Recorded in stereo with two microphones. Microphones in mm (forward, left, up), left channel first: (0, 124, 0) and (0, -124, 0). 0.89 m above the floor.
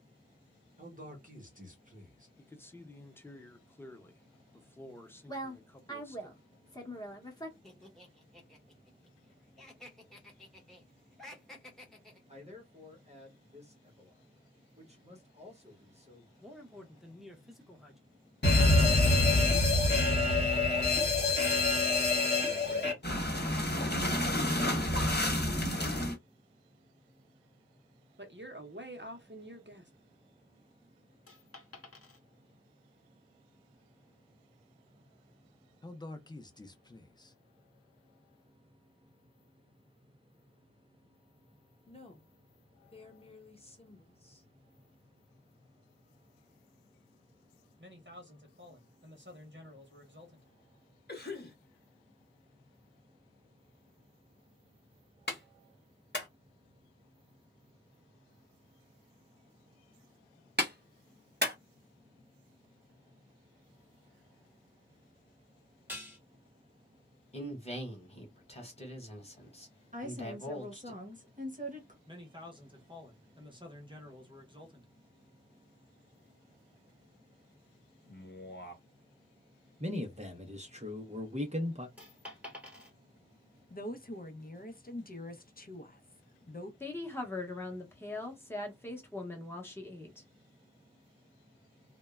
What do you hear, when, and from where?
0.8 s a man speaking: 35° right (ahead or behind), 1.1 m
2.4 s a man speaking: 10° left (ahead or behind), 0.6 m
5.3 s a woman speaking: 15° left (ahead or behind), 0.9 m
7.6 s laughter: centre (ahead or behind), 1.0 m
12.3 s a man speaking: 25° right (ahead or behind), 1.1 m
16.4 s a man speaking: centre (ahead or behind), 0.8 m
18.4 s a fire alarm: 40° left (ahead or behind), 1.7 m
23.0 s breathing: 40° left (ahead or behind), 0.9 m
28.2 s a woman speaking: 45° right (ahead or behind), 0.7 m
31.3 s a dropped coin: 65° left (ahead or behind), 0.6 m
35.8 s a man speaking: 15° left (ahead or behind), 0.5 m
41.9 s a woman speaking: 25° left (ahead or behind), 0.9 m
47.8 s a man speaking: 45° right (ahead or behind), 0.9 m
51.1 s a cough: 40° left (ahead or behind), 0.8 m
55.3 s a clap: 45° left (ahead or behind), 0.9 m
60.6 s a clap: 40° right (ahead or behind), 0.8 m
65.9 s dishes clattering: 10° right (ahead or behind), 0.9 m
67.3 s a man speaking: 25° left (ahead or behind), 1.1 m
69.9 s a woman speaking: 30° right (ahead or behind), 0.9 m
72.1 s a man speaking: 20° right (ahead or behind), 0.8 m
78.1 s a man speaking: 45° left (ahead or behind), 1.1 m
79.8 s a man speaking: 30° right (ahead or behind), 0.5 m
82.0 s a dropped coin: 5° right (ahead or behind), 1.2 m
83.7 s a woman speaking: 35° left (ahead or behind), 0.6 m
86.8 s a woman speaking: 10° left (ahead or behind), 0.8 m